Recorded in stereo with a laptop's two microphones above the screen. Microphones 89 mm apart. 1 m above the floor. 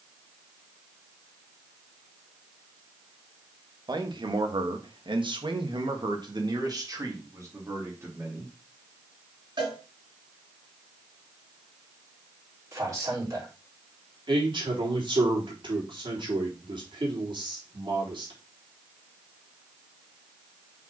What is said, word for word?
Find him or her and swing him or her to the nearest tree, was the verdict of many. Farsanta. Age had only served to accentuate this pitiless modesty.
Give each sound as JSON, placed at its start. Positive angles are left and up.
{"t": 3.9, "sound": "a man speaking", "side_deg": -55, "distance_m": 1.6}
{"t": 9.6, "sound": "a cowbell", "side_deg": -55, "distance_m": 3.0}
{"t": 12.7, "sound": "a man speaking", "side_deg": -35, "distance_m": 3.5}
{"t": 14.3, "sound": "a man speaking", "side_deg": -60, "distance_m": 3.0}